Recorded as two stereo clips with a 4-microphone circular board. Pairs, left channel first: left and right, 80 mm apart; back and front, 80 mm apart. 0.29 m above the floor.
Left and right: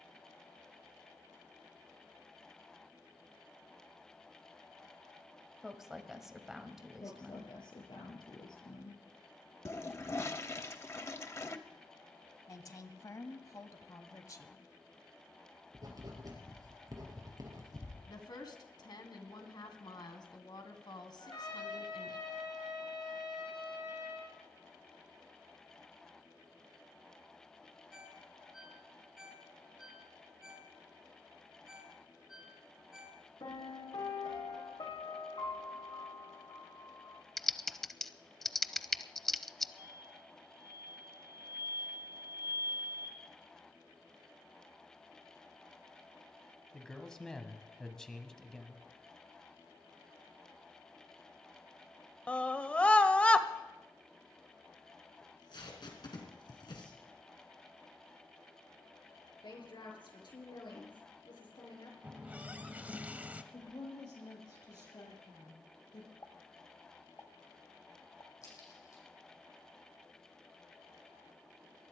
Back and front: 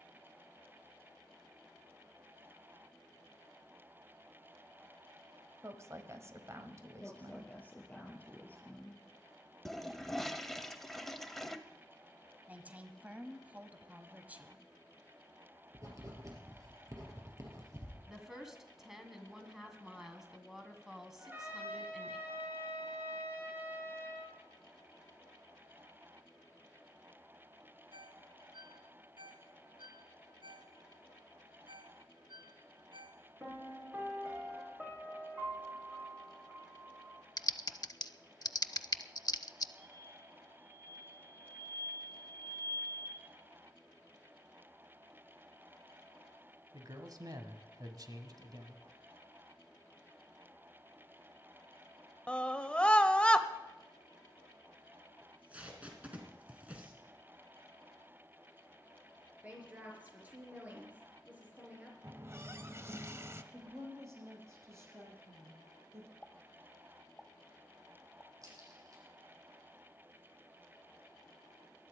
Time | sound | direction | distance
5.6 | a woman speaking | 10° right | 1.5 m
7.0 | a woman speaking | 110° left | 7 m
9.7 | a toilet flushing | 95° left | 1.0 m
12.5 | a woman speaking | 65° left | 1.3 m
15.7 | writing | 50° right | 4 m
18.1 | a woman speaking | 85° left | 2 m
21.2 | a trumpet | 65° left | 4.5 m
27.9 | a ringtone | 5° right | 2.5 m
33.4 | a piano | 70° left | 5.5 m
37.4 | typing on a keyboard | 175° left | 0.6 m
39.8 | an explosion | 65° left | 8.5 m
46.7 | a man speaking | 10° left | 1.8 m
52.3 | a scream | 130° left | 0.9 m
55.2 | tape being pulled | 70° left | 3.5 m
59.4 | a woman speaking | 70° left | 5.5 m
62.0 | a running tap | 30° right | 1.0 m
63.5 | a woman speaking | 55° left | 7 m
66.2 | a pop | 100° left | 1.4 m
68.4 | a crack | 45° left | 9 m